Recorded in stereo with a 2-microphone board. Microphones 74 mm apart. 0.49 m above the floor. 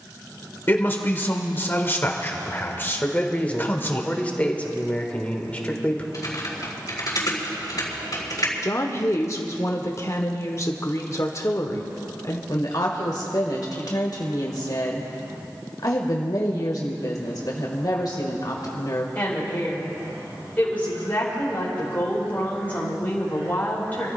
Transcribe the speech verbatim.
It must be some satisfaction, perhaps. For good reason. Consulate. Forty states of the American Union strictly... John Hayes was one of the cannoneers of Greene's artillery. And when the oculist finished, he turned to me and said, I have been many years in the business, but have never seen an optic nerve. And repaired. It was exactly like the gold bronze on the wing of a wild turkey.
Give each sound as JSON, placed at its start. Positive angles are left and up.
{"t": 0.7, "sound": "a man speaking", "side_deg": 30, "distance_m": 1.2}
{"t": 3.0, "sound": "a man speaking", "side_deg": 20, "distance_m": 1.5}
{"t": 6.1, "sound": "typing on a keyboard", "side_deg": 55, "distance_m": 3.0}
{"t": 8.6, "sound": "a woman speaking", "side_deg": 45, "distance_m": 1.0}
{"t": 12.5, "sound": "a woman speaking", "side_deg": 60, "distance_m": 1.6}
{"t": 19.1, "sound": "a woman speaking", "side_deg": 25, "distance_m": 3.5}